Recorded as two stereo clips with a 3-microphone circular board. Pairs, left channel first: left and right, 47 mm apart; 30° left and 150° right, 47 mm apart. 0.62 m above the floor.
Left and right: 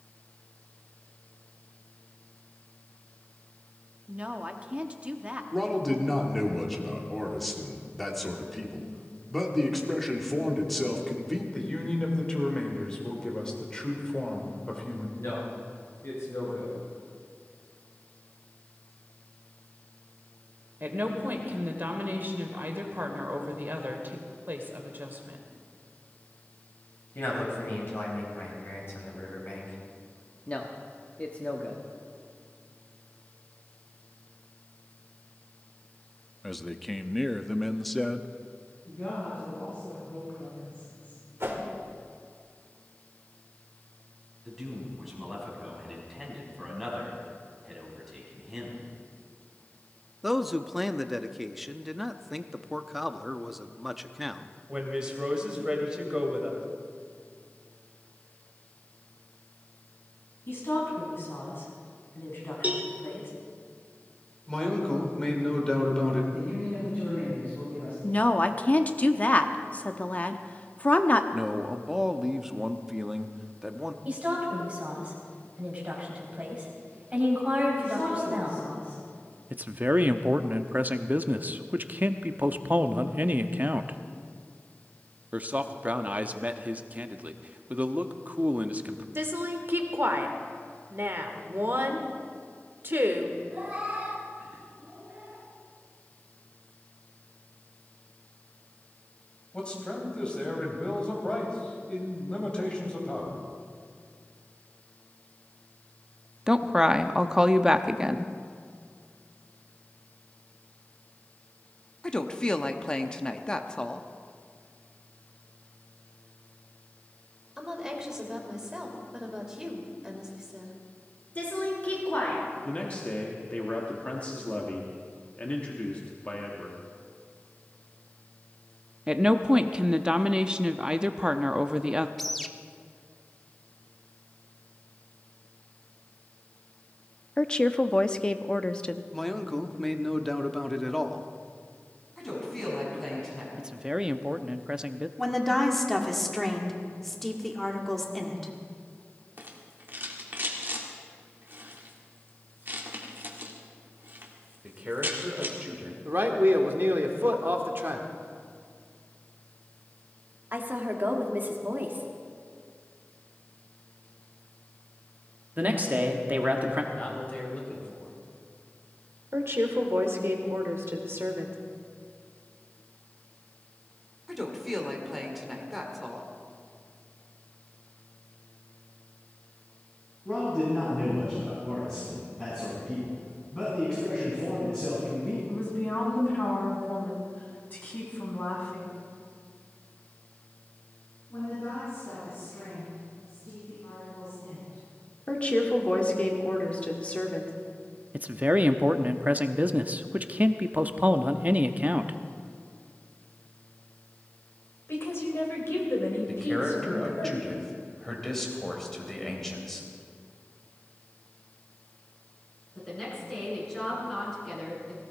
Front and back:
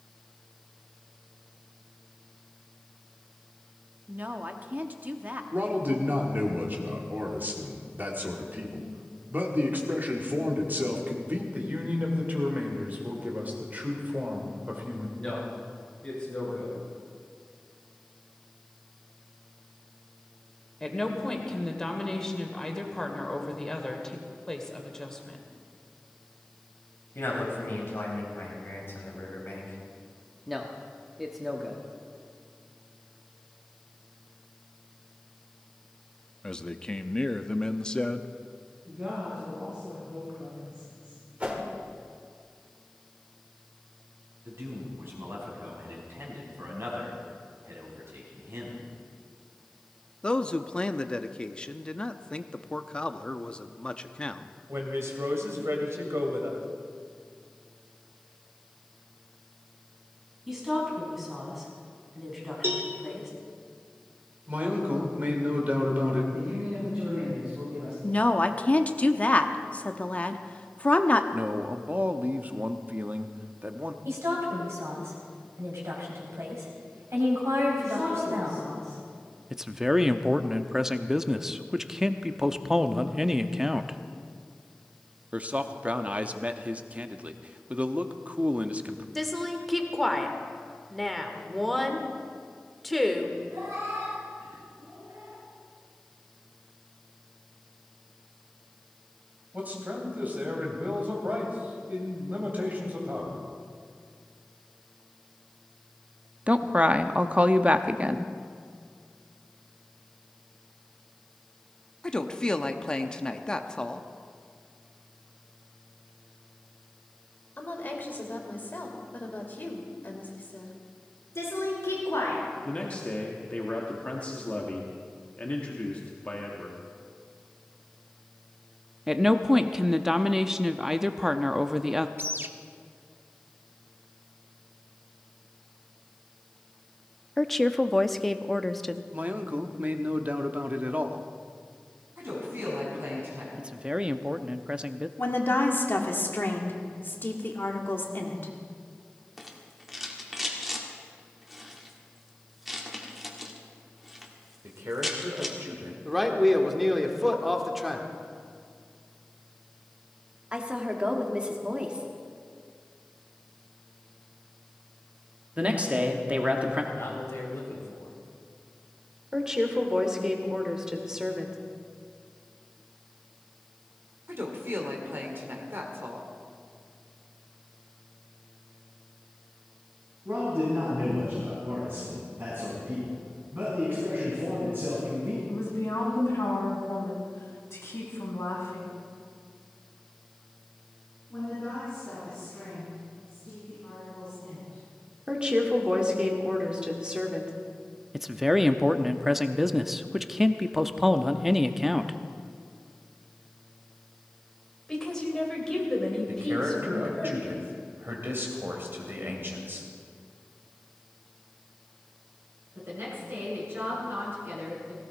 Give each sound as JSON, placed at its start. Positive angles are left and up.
{"t": 4.1, "sound": "a woman speaking", "azimuth_deg": -135, "distance_m": 1.0}
{"t": 5.5, "sound": "a man speaking", "azimuth_deg": 180, "distance_m": 1.9}
{"t": 11.5, "sound": "a man speaking", "azimuth_deg": 160, "distance_m": 2.5}
{"t": 15.2, "sound": "a man speaking", "azimuth_deg": 100, "distance_m": 8.0}
{"t": 20.8, "sound": "a woman speaking", "azimuth_deg": -45, "distance_m": 2.0}
{"t": 27.1, "sound": "a man speaking", "azimuth_deg": 65, "distance_m": 4.5}
{"t": 30.5, "sound": "a man speaking", "azimuth_deg": 125, "distance_m": 1.1}
{"t": 36.4, "sound": "a man speaking", "azimuth_deg": 10, "distance_m": 0.6}
{"t": 38.9, "sound": "a woman speaking", "azimuth_deg": 145, "distance_m": 6.5}
{"t": 41.4, "sound": "a whoosh", "azimuth_deg": -95, "distance_m": 2.5}
{"t": 44.5, "sound": "a man speaking", "azimuth_deg": -175, "distance_m": 5.0}
{"t": 50.2, "sound": "a man speaking", "azimuth_deg": -10, "distance_m": 0.6}
{"t": 54.7, "sound": "a woman speaking", "azimuth_deg": -160, "distance_m": 2.5}
{"t": 60.5, "sound": "a woman speaking", "azimuth_deg": 125, "distance_m": 4.5}
{"t": 62.6, "sound": "a cowbell", "azimuth_deg": -140, "distance_m": 1.9}
{"t": 64.5, "sound": "a man speaking", "azimuth_deg": 165, "distance_m": 2.5}
{"t": 66.3, "sound": "a man speaking", "azimuth_deg": 145, "distance_m": 4.5}
{"t": 68.0, "sound": "a woman speaking", "azimuth_deg": 65, "distance_m": 0.8}
{"t": 71.3, "sound": "a man speaking", "azimuth_deg": -165, "distance_m": 0.8}
{"t": 74.0, "sound": "a woman speaking", "azimuth_deg": -150, "distance_m": 4.5}
{"t": 77.8, "sound": "a woman speaking", "azimuth_deg": 110, "distance_m": 6.0}
{"t": 79.5, "sound": "a man speaking", "azimuth_deg": -75, "distance_m": 0.7}
{"t": 85.3, "sound": "a man speaking", "azimuth_deg": -115, "distance_m": 0.7}
{"t": 89.2, "sound": "a woman speaking", "azimuth_deg": -60, "distance_m": 1.6}
{"t": 93.5, "sound": "a cat meowing", "azimuth_deg": -150, "distance_m": 5.0}
{"t": 99.5, "sound": "a man speaking", "azimuth_deg": 160, "distance_m": 3.5}
{"t": 106.5, "sound": "a woman speaking", "azimuth_deg": -145, "distance_m": 0.6}
{"t": 112.0, "sound": "a woman speaking", "azimuth_deg": 65, "distance_m": 0.7}
{"t": 117.6, "sound": "a woman speaking", "azimuth_deg": -15, "distance_m": 2.5}
{"t": 121.3, "sound": "a woman speaking", "azimuth_deg": 45, "distance_m": 8.0}
{"t": 122.7, "sound": "a man speaking", "azimuth_deg": 60, "distance_m": 1.3}
{"t": 129.1, "sound": "a woman speaking", "azimuth_deg": -90, "distance_m": 0.5}
{"t": 132.2, "sound": "a bird", "azimuth_deg": 175, "distance_m": 0.7}
{"t": 137.4, "sound": "a woman speaking", "azimuth_deg": 110, "distance_m": 0.5}
{"t": 139.1, "sound": "a man speaking", "azimuth_deg": 175, "distance_m": 0.9}
{"t": 142.2, "sound": "a woman speaking", "azimuth_deg": 175, "distance_m": 6.5}
{"t": 143.6, "sound": "a man speaking", "azimuth_deg": -130, "distance_m": 0.5}
{"t": 145.2, "sound": "a woman speaking", "azimuth_deg": 5, "distance_m": 1.8}
{"t": 149.4, "sound": "a rattle", "azimuth_deg": -65, "distance_m": 1.8}
{"t": 154.6, "sound": "a man speaking", "azimuth_deg": -150, "distance_m": 2.0}
{"t": 156.1, "sound": "a man speaking", "azimuth_deg": -65, "distance_m": 1.5}
{"t": 160.5, "sound": "a woman speaking", "azimuth_deg": -95, "distance_m": 1.5}
{"t": 165.6, "sound": "a man speaking", "azimuth_deg": -105, "distance_m": 1.4}
{"t": 166.9, "sound": "a man speaking", "azimuth_deg": 40, "distance_m": 3.5}
{"t": 169.3, "sound": "a woman speaking", "azimuth_deg": -75, "distance_m": 1.9}
{"t": 174.3, "sound": "a woman speaking", "azimuth_deg": -175, "distance_m": 2.0}
{"t": 180.2, "sound": "a man speaking", "azimuth_deg": 165, "distance_m": 5.0}
{"t": 185.5, "sound": "a woman speaking", "azimuth_deg": 45, "distance_m": 4.5}
{"t": 191.3, "sound": "a woman speaking", "azimuth_deg": 95, "distance_m": 7.0}
{"t": 195.3, "sound": "a woman speaking", "azimuth_deg": 145, "distance_m": 2.0}
{"t": 198.1, "sound": "a man speaking", "azimuth_deg": -70, "distance_m": 0.7}
{"t": 204.9, "sound": "a woman speaking", "azimuth_deg": 105, "distance_m": 3.5}
{"t": 206.3, "sound": "a man speaking", "azimuth_deg": 175, "distance_m": 3.0}
{"t": 212.8, "sound": "a woman speaking", "azimuth_deg": 170, "distance_m": 7.5}